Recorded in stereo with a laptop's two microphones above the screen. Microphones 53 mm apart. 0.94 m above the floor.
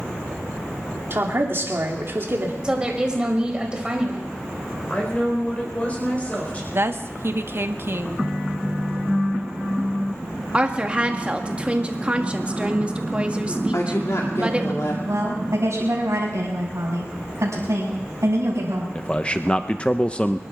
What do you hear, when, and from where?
1.1 s a woman speaking: 50° right (ahead or behind), 2.5 m
2.6 s a woman speaking: 15° right (ahead or behind), 4.5 m
4.9 s a woman speaking: 25° left (ahead or behind), 4.5 m
6.7 s a woman speaking: 50° right (ahead or behind), 1.2 m
10.5 s a woman speaking: 20° right (ahead or behind), 1.9 m
13.7 s a woman speaking: 70° left (ahead or behind), 2 m
15.1 s a woman speaking: 75° right (ahead or behind), 5 m
18.9 s a man speaking: 25° left (ahead or behind), 0.6 m